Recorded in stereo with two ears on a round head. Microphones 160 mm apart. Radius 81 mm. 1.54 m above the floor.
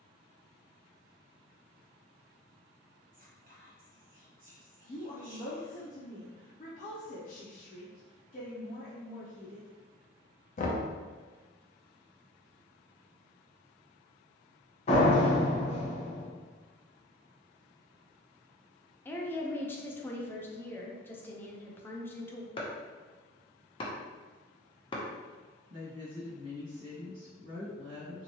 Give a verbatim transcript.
He or she? Listen to me. Repulsive, she shrieked, getting more and more heated. Ere he had reached his twenty-first year, Justinian had plunged into... They visited many cities, wrote letters,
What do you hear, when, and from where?
3.1 s whispering: 45° right (ahead or behind), 1.3 m
4.9 s a woman speaking: 35° left (ahead or behind), 0.6 m
10.6 s knocking: 40° left (ahead or behind), 0.6 m
14.9 s a door slam: 35° left (ahead or behind), 0.7 m
19.1 s a woman speaking: 15° left (ahead or behind), 0.6 m
22.6 s chopping: 30° left (ahead or behind), 0.6 m
25.7 s a woman speaking: 85° right, 2.0 m